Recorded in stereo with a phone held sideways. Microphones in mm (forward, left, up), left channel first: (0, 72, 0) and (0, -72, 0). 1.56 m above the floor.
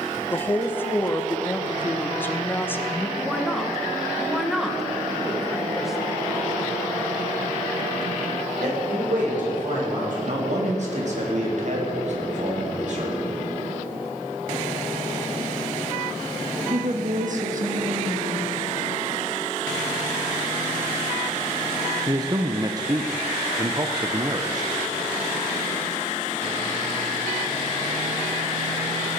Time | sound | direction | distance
0.3 | a woman speaking | 15° left (ahead or behind) | 1.1 m
3.2 | a woman speaking | centre (ahead or behind) | 1.8 m
8.6 | a man speaking | 65° right (ahead or behind) | 6.5 m
10.3 | a man speaking | 55° right (ahead or behind) | 3 m
16.7 | a woman speaking | 65° right (ahead or behind) | 2 m
22.1 | a man speaking | 30° right (ahead or behind) | 0.7 m